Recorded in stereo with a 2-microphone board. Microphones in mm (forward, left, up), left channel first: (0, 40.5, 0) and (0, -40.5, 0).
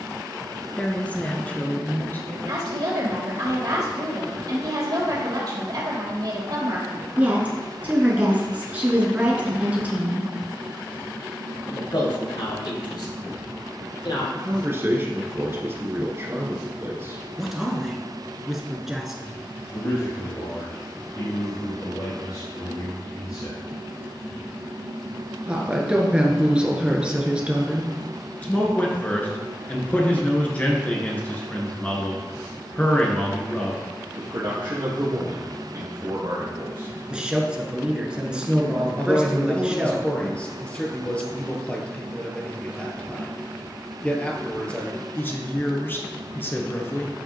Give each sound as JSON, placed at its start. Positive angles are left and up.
{"t": 0.8, "sound": "a woman speaking", "side_deg": 15, "distance_m": 1.1}
{"t": 2.5, "sound": "a woman speaking", "side_deg": -55, "distance_m": 3.5}
{"t": 7.2, "sound": "a woman speaking", "side_deg": -20, "distance_m": 1.1}
{"t": 11.7, "sound": "a man speaking", "side_deg": 65, "distance_m": 3.0}
{"t": 14.3, "sound": "a man speaking", "side_deg": -30, "distance_m": 1.5}
{"t": 17.4, "sound": "a man speaking", "side_deg": -5, "distance_m": 1.2}
{"t": 19.7, "sound": "a man speaking", "side_deg": 60, "distance_m": 3.5}
{"t": 25.5, "sound": "a woman speaking", "side_deg": -15, "distance_m": 1.5}
{"t": 28.4, "sound": "a man speaking", "side_deg": 20, "distance_m": 1.5}
{"t": 34.2, "sound": "a man speaking", "side_deg": -50, "distance_m": 3.0}
{"t": 37.1, "sound": "a man speaking", "side_deg": -10, "distance_m": 1.3}
{"t": 39.0, "sound": "a man speaking", "side_deg": 15, "distance_m": 1.9}
{"t": 45.1, "sound": "a woman speaking", "side_deg": 30, "distance_m": 1.3}